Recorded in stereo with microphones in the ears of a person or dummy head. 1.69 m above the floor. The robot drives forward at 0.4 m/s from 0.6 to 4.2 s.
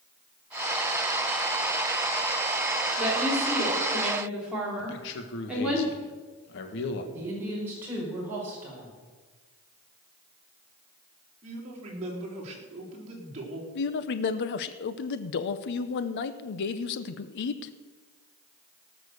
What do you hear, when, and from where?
3.0 s a woman speaking: 10° right (ahead or behind), 6 m
4.8 s a man speaking: 60° left (ahead or behind), 1.8 m
7.1 s a woman speaking: 15° right (ahead or behind), 5.5 m
11.4 s a man speaking: 40° right (ahead or behind), 4 m
13.8 s a man speaking: 55° left (ahead or behind), 0.8 m